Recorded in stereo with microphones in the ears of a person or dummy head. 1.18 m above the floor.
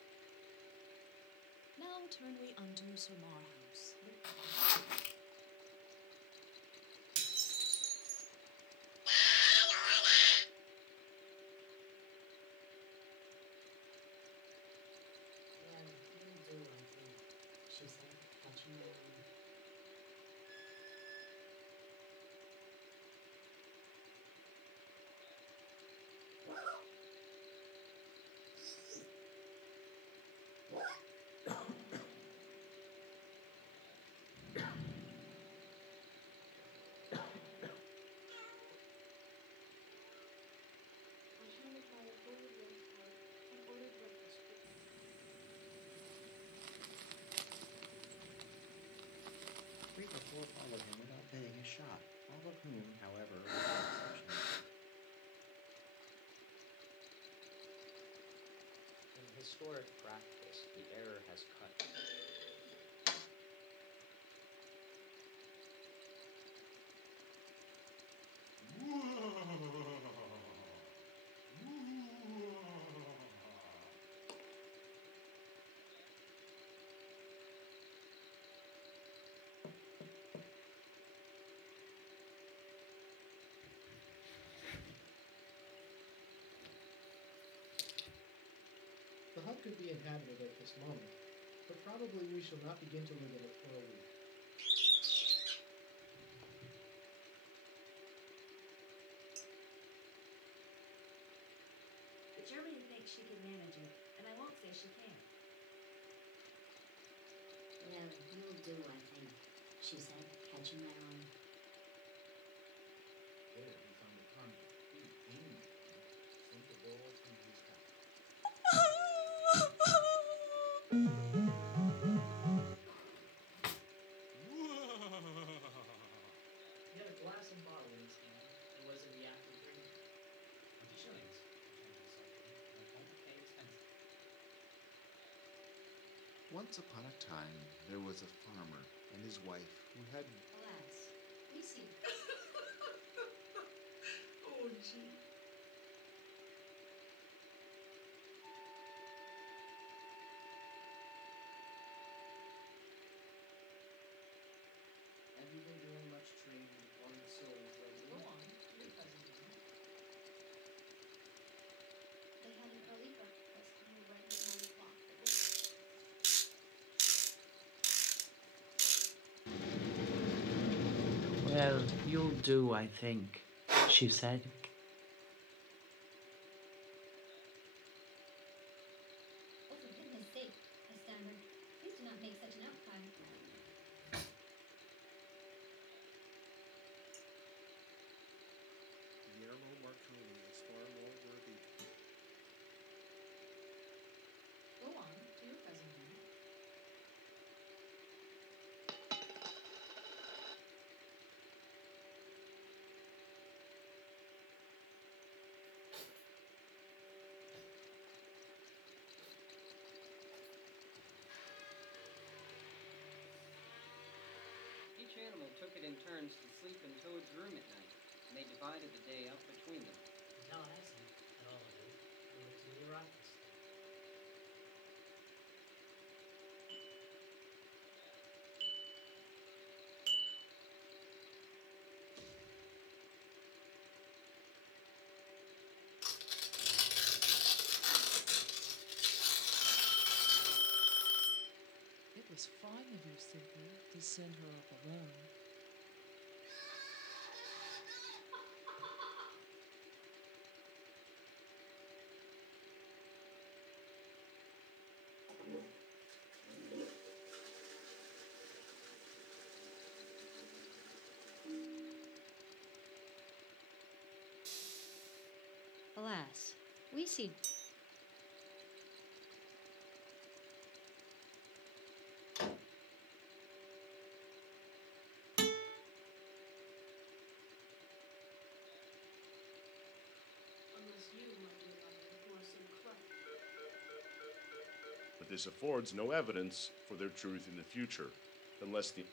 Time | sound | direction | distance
1.8 | a woman speaking | 20° left (ahead or behind) | 0.9 m
4.2 | a zipper | 60° left (ahead or behind) | 1.0 m
7.2 | dishes clattering | 65° right (ahead or behind) | 1.4 m
9.1 | a shout | 70° left (ahead or behind) | 1.2 m
15.6 | a woman speaking | 55° right (ahead or behind) | 3.5 m
18.8 | a cowbell | 80° right | 2.5 m
20.4 | a squeak | 60° right (ahead or behind) | 5.5 m
26.4 | a zipper | 65° right (ahead or behind) | 2 m
31.4 | a cough | 35° left (ahead or behind) | 0.6 m
38.3 | a cat meowing | 35° right (ahead or behind) | 1.9 m
41.4 | a woman speaking | 55° right (ahead or behind) | 2 m
44.6 | crumpling | 55° right (ahead or behind) | 0.5 m
50.0 | a man speaking | 55° left (ahead or behind) | 1.1 m
53.5 | breathing | 50° left (ahead or behind) | 0.8 m
59.1 | a man speaking | 30° left (ahead or behind) | 1.0 m
61.8 | a clunk | 50° left (ahead or behind) | 1.9 m
68.6 | laughter | 75° left (ahead or behind) | 2.5 m
74.3 | a dropped coin | 45° left (ahead or behind) | 1.3 m
79.6 | knocking | 65° left (ahead or behind) | 0.8 m
83.6 | a crack | 75° left (ahead or behind) | 3 m
89.3 | a man speaking | 55° left (ahead or behind) | 1.7 m
94.6 | a bird | 85° right | 3 m
96.0 | footsteps | 5° right (ahead or behind) | 2 m
99.4 | dishes clattering | 55° right (ahead or behind) | 4 m
102.4 | a woman speaking | 70° left (ahead or behind) | 3.5 m
107.8 | a woman speaking | 45° right (ahead or behind) | 2.5 m
113.5 | a man speaking | 55° right (ahead or behind) | 3 m
118.5 | crying | 30° left (ahead or behind) | 0.5 m
120.9 | a piano | 20° right (ahead or behind) | 0.5 m
122.9 | a drawer | 50° left (ahead or behind) | 1.3 m
124.3 | laughter | 45° left (ahead or behind) | 0.6 m
126.9 | a man speaking | 65° right (ahead or behind) | 4 m
130.8 | a man speaking | 80° left | 3.5 m
136.5 | a man speaking | 20° left (ahead or behind) | 0.8 m
140.5 | a woman speaking | 75° left (ahead or behind) | 4 m
142.0 | a giggle | 80° left | 3.5 m
148.4 | a flute | 5° left (ahead or behind) | 1.2 m
155.3 | a man speaking | 80° left | 2.5 m
158.1 | a woman speaking | 40° right (ahead or behind) | 3 m
162.4 | a woman speaking | 40° right (ahead or behind) | 3 m
164.3 | a rattle | 70° right (ahead or behind) | 1.5 m
169.5 | a sliding door | 55° left (ahead or behind) | 1.0 m
171.4 | a woman speaking | 15° right (ahead or behind) | 0.9 m
173.7 | breathing | 55° right (ahead or behind) | 2.5 m
179.7 | a woman speaking | 45° right (ahead or behind) | 3 m
183.2 | a drawer | 60° right (ahead or behind) | 6 m
187.1 | dishes clattering | 75° right (ahead or behind) | 4 m
189.3 | a man speaking | 55° right (ahead or behind) | 0.9 m
191.8 | a guitar | 80° right | 3 m
194.8 | a woman speaking | 80° right | 3 m
198.9 | a dropped coin | 15° right (ahead or behind) | 0.5 m
205.7 | cutlery clinking | 40° right (ahead or behind) | 3 m
211.0 | a squeak | 70° left (ahead or behind) | 3 m
215.0 | a man speaking | 10° right (ahead or behind) | 1.7 m
220.4 | a man speaking | 70° left (ahead or behind) | 4 m
226.7 | a bell | 70° right (ahead or behind) | 1.4 m
232.2 | a pop | 60° right (ahead or behind) | 1.9 m
236.0 | tearing paper | 80° left | 2 m
239.6 | a phone ringing | 15° left (ahead or behind) | 0.9 m
242.2 | a woman speaking | 55° right (ahead or behind) | 0.6 m
246.4 | crying | 60° right (ahead or behind) | 4.5 m
248.3 | laughter | 35° right (ahead or behind) | 1.3 m
255.3 | a toilet flushing | 60° right (ahead or behind) | 1.1 m
261.4 | a ringtone | 55° right (ahead or behind) | 2.5 m
264.4 | frying | 75° right (ahead or behind) | 4 m
266.0 | a woman speaking | 10° left (ahead or behind) | 0.6 m
267.4 | a chime | 60° right (ahead or behind) | 0.6 m
272.4 | a door slam | 85° left | 4 m
275.4 | a guitar | 50° right (ahead or behind) | 1.3 m
280.7 | a woman speaking | 80° left | 3.5 m
283.1 | a phone ringing | 70° left (ahead or behind) | 3.5 m
285.2 | a man speaking | 10° left (ahead or behind) | 0.5 m